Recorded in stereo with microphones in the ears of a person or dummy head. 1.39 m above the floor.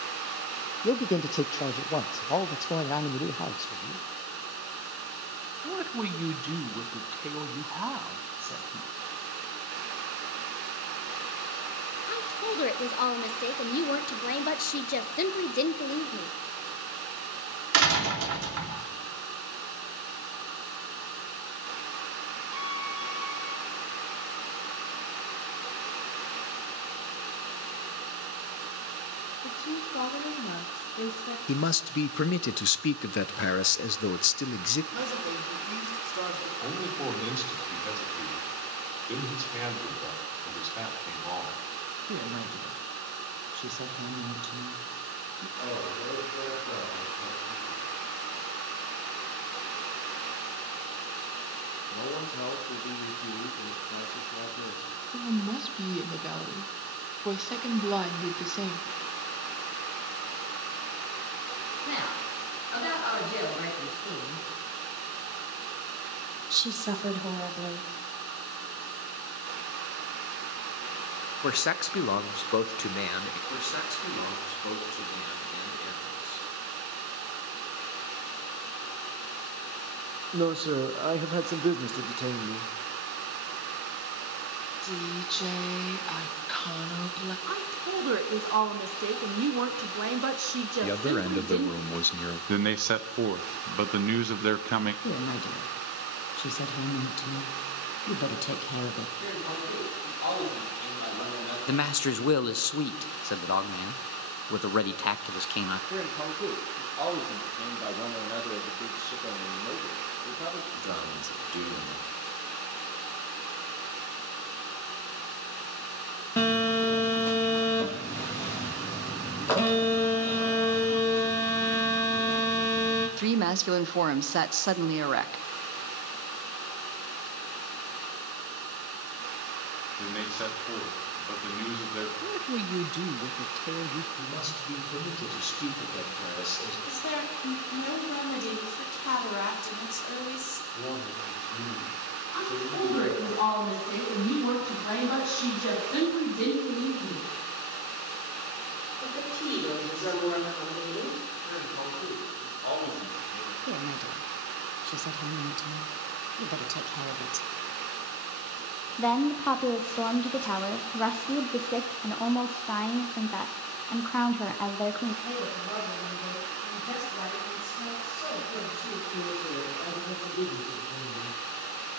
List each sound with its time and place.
0.8 s a man speaking: 25° left (ahead or behind), 0.5 m
5.6 s a woman speaking: 10° right (ahead or behind), 0.9 m
12.1 s a woman speaking: 50° left (ahead or behind), 1.0 m
17.7 s a door slam: 75° right (ahead or behind), 3.5 m
22.5 s a violin: 10° right (ahead or behind), 1.5 m
29.4 s a woman speaking: 60° left (ahead or behind), 1.4 m
31.5 s a man speaking: 60° left (ahead or behind), 0.7 m
34.9 s a man speaking: 80° right, 3.5 m
36.6 s a man speaking: 10° right (ahead or behind), 3 m
42.1 s a woman speaking: 60° right (ahead or behind), 1.9 m
45.6 s a man speaking: 40° left (ahead or behind), 9.5 m
51.9 s a man speaking: 70° left (ahead or behind), 1.3 m
55.1 s a woman speaking: centre (ahead or behind), 1.2 m
61.8 s a woman speaking: 70° left (ahead or behind), 8.5 m
66.5 s a woman speaking: 15° right (ahead or behind), 1.6 m
71.4 s a man speaking: 55° left (ahead or behind), 0.7 m
73.5 s a man speaking: 75° left (ahead or behind), 3 m
80.3 s a man speaking: 30° right (ahead or behind), 0.9 m
84.8 s a woman speaking: centre (ahead or behind), 1.4 m
87.5 s a woman speaking: 65° right (ahead or behind), 0.9 m
90.8 s a man speaking: 15° left (ahead or behind), 0.9 m
92.5 s a man speaking: 50° right (ahead or behind), 0.8 m
95.0 s a woman speaking: 65° left (ahead or behind), 1.4 m
99.2 s a man speaking: 85° left, 8.5 m
101.7 s a man speaking: 85° left, 0.9 m
105.9 s a man speaking: 15° right (ahead or behind), 1.7 m
110.7 s a man speaking: 85° right, 3 m
116.4 s a phone buzzing: 20° left (ahead or behind), 2 m
123.2 s a woman speaking: 60° right (ahead or behind), 0.6 m
130.0 s a man speaking: 5° right (ahead or behind), 2.5 m
132.2 s a woman speaking: 35° right (ahead or behind), 0.7 m
134.2 s a man speaking: 40° left (ahead or behind), 4.5 m
136.9 s a woman speaking: 60° left (ahead or behind), 3 m
140.7 s a man speaking: 30° left (ahead or behind), 3.5 m
142.3 s a woman speaking: 65° left (ahead or behind), 9 m
149.0 s a woman speaking: 15° left (ahead or behind), 6 m
151.4 s a man speaking: 75° left (ahead or behind), 5.5 m
153.7 s a woman speaking: 75° right (ahead or behind), 1.1 m
159.0 s a woman speaking: 5° left (ahead or behind), 0.9 m
165.2 s a woman speaking: 35° left (ahead or behind), 8 m
169.1 s a man speaking: 85° left, 4 m